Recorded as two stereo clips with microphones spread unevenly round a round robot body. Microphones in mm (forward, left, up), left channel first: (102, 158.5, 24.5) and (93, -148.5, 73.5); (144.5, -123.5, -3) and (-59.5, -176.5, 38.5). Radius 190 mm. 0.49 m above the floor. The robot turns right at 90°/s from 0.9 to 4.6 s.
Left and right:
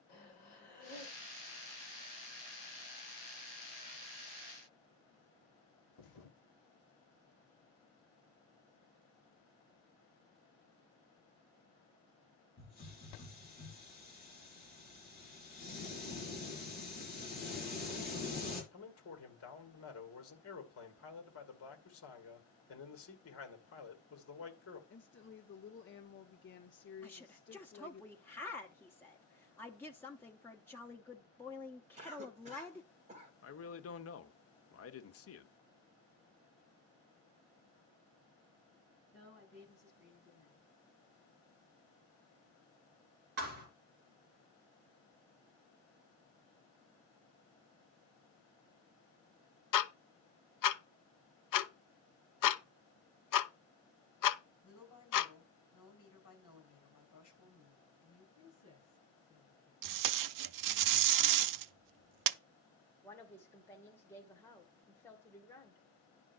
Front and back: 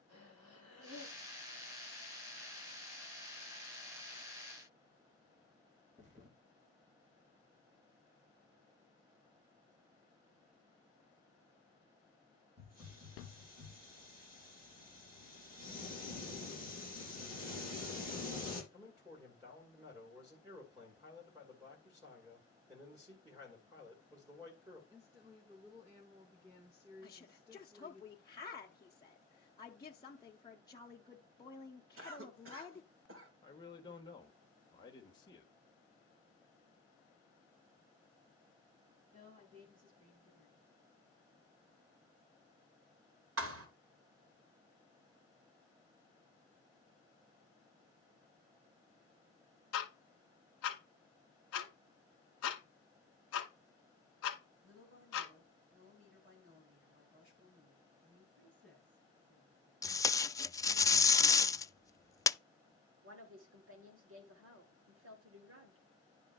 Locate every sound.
0.1 s breathing: 165° left, 4 m; by 1.2 s 170° right, 4 m
5.9 s a thud: 125° left, 2 m
12.6 s a hiss: 155° left, 5.5 m
18.7 s a man speaking: 110° left, 2 m
24.9 s a woman speaking: 110° left, 1.1 m
27.0 s a woman speaking: 30° left, 1.0 m
32.0 s a cough: 165° right, 2.0 m
33.4 s a man speaking: 75° left, 1.1 m
39.1 s a woman speaking: 160° left, 5.5 m
43.4 s a thud: 155° right, 2.5 m
49.7 s ticking: 60° left, 0.8 m
54.6 s a woman speaking: 130° left, 3 m
58.4 s a woman speaking: 135° left, 5.5 m
59.8 s tape being pulled: 60° right, 0.5 m
63.0 s a woman speaking: 165° left, 1.6 m